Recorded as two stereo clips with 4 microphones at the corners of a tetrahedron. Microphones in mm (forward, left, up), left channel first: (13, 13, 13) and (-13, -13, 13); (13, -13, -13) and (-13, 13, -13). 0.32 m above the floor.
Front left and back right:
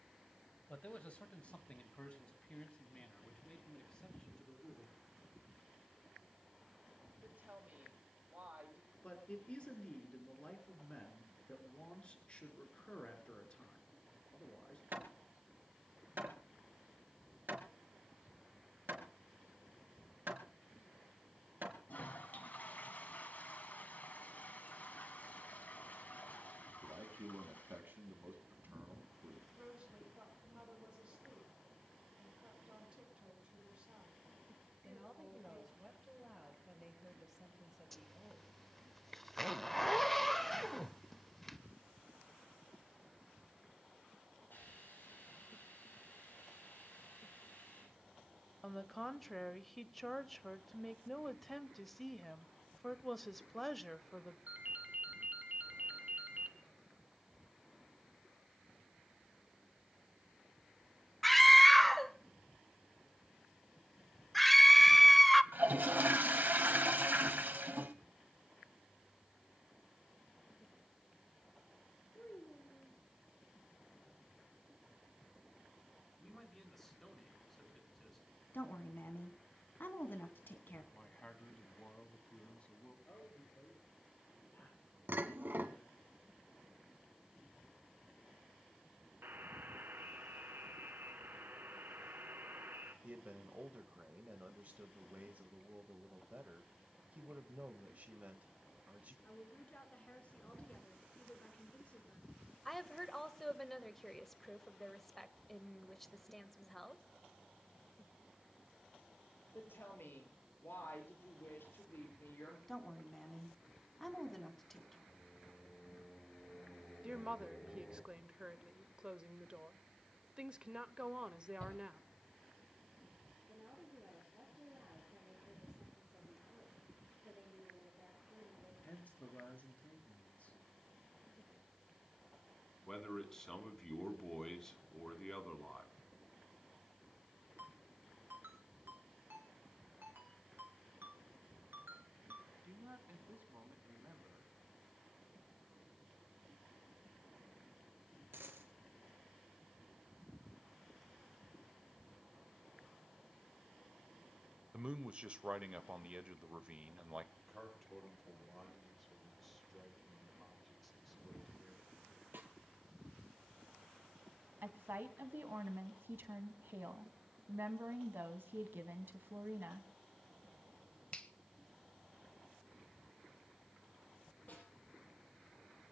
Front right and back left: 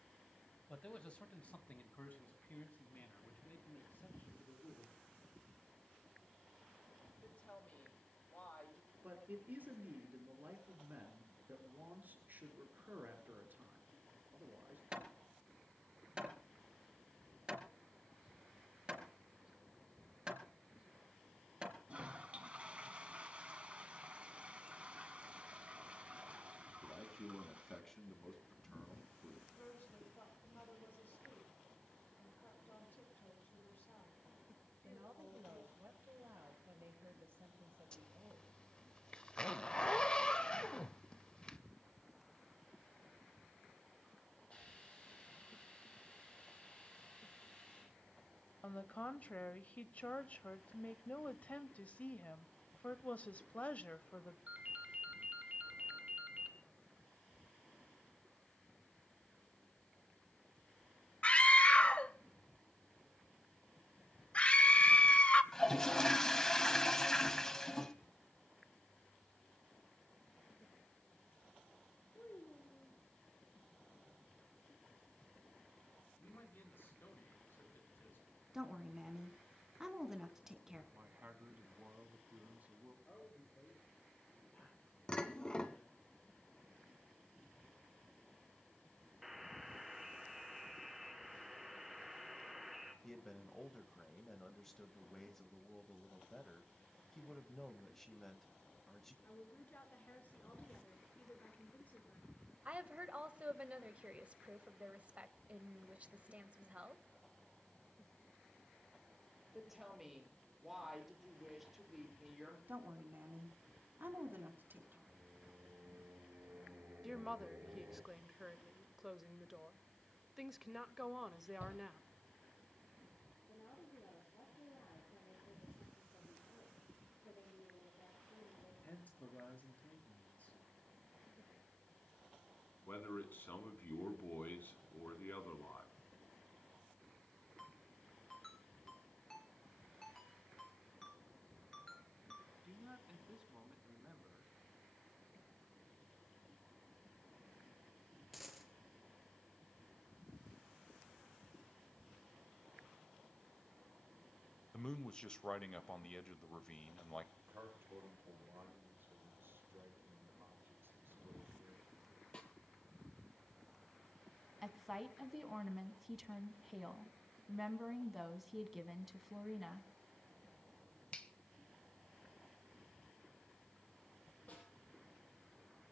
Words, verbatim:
But there was a certain something in Percival's appearance and manner which made him an exception to the rule. Then tell me, why? But it is a need in the life of men that wants should recur after a time. Otherwise... Did I feel an affection the most paternal? Rosalie thought the mother was asleep and crept on tiptoe to her side. And all the girls wept aloud when they heard the sentence of the oath. On the contrary, he charged her to make no attempt to see him, for it was his pleasure for the Don't worry, Mammy. I'm old enough to take care of my haggard and wild appearance awoke. If he had been an older crane and understood the ways of the world a little better, he would have known that she meant Archie. I will root out the heresy altogether, either by convincing her. I have heard also of another curious proof of the respect in which the stance was held. Then tell me, why did you wish to leave me your... Don't worry, Mammy. I'm old enough to take care of it. Dear mother, he exclaimed hurriedly, closing the door. Things cannot go on as they are now. Then all the girls wept aloud when they heard the sentence of the oath, for they knew that at that period... Hence the rise in takedowns. Whether it's some of your boys or the other lot. Do not at this moment remember... The moon was just riding up on the edge of the ravine, and like a carved totem pole rising towards striking objects exposed there. At sight of the ornaments, he turned pale, remembering those he had given to Florina.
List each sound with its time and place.
0.7 s a man speaking: 10° left, 1.8 m; by 5.0 s 25° right, 4 m
7.2 s a woman speaking: 85° right, 9 m
9.0 s a man speaking: 105° left, 5 m
14.9 s hammering: 160° right, 4 m
21.9 s a toilet flushing: 80° left, 1.5 m
26.8 s a man speaking: 120° right, 3 m
29.5 s a woman speaking: 75° right, 7.5 m
34.8 s a woman speaking: 140° left, 8 m
37.9 s a zipper: 25° right, 0.7 m
44.5 s a hiss: 15° left, 10 m
48.6 s a woman speaking: 35° right, 1.0 m
54.5 s a ringtone: straight behind, 1.4 m
61.2 s a scream: 35° right, 1.0 m
65.5 s a toilet flushing: 115° right, 1.4 m
72.1 s a child speaking: straight ahead, 3 m
76.2 s a man speaking: 35° right, 5 m
78.5 s a woman speaking: 60° left, 2.5 m
80.9 s a man speaking: 100° left, 2.5 m
83.0 s a man speaking: 15° left, 7 m
85.1 s dishes clattering: 110° right, 1.8 m
89.2 s a buzzer: 140° right, 2.5 m
93.0 s a man speaking: 120° right, 1.6 m
99.2 s a woman speaking: 5° right, 4.5 m
102.7 s a woman speaking: 120° left, 1.5 m
109.5 s a woman speaking: 55° left, 6.5 m
112.7 s a woman speaking: 125° left, 3.5 m
115.1 s singing: 115° left, 1.9 m
117.0 s a woman speaking: 155° right, 0.9 m
121.6 s a shout: 95° left, 7 m
123.5 s a woman speaking: 60° right, 6 m
128.8 s a man speaking: straight ahead, 4.5 m
132.9 s a man speaking: 30° right, 3.5 m
137.6 s a ringtone: 120° right, 3 m
142.6 s a man speaking: 160° right, 3 m
148.3 s a dropped coin: 140° right, 3 m
154.7 s a man speaking: 95° right, 1.0 m
157.4 s a man speaking: 130° left, 7.5 m
162.3 s a snare drum: 105° right, 2.5 m
164.6 s a woman speaking: 140° right, 2.5 m
171.1 s a finger snap: straight ahead, 1.6 m
174.5 s a snare drum: 5° left, 9.5 m